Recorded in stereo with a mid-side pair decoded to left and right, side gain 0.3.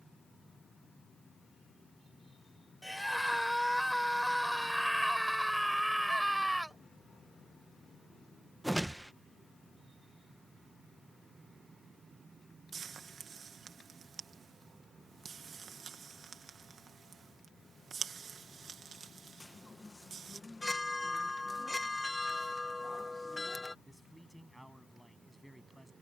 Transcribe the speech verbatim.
This fleeting hour of light is very pleasant.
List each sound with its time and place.
2.8 s a scream: 5° left; by 6.8 s 15° right
8.6 s a whoosh: 10° right
12.7 s frying: 70° right
19.4 s a chime: 20° left
23.9 s a man speaking: 10° right